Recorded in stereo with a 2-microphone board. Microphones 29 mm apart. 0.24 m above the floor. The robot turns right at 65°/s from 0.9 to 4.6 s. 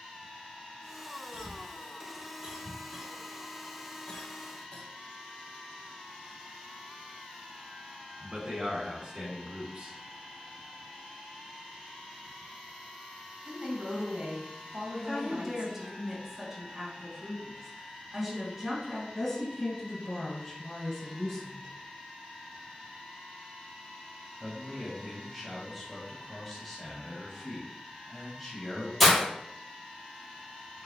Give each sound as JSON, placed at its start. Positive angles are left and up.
{"t": 1.3, "sound": "a cough", "side_deg": -35, "distance_m": 1.7}
{"t": 8.2, "sound": "a man speaking", "side_deg": -30, "distance_m": 1.9}
{"t": 13.4, "sound": "a woman speaking", "side_deg": -50, "distance_m": 1.4}
{"t": 15.0, "sound": "a woman speaking", "side_deg": -10, "distance_m": 2.0}
{"t": 19.1, "sound": "a woman speaking", "side_deg": 10, "distance_m": 1.4}
{"t": 24.4, "sound": "a man speaking", "side_deg": 5, "distance_m": 1.3}
{"t": 29.0, "sound": "breaking glass", "side_deg": 10, "distance_m": 2.5}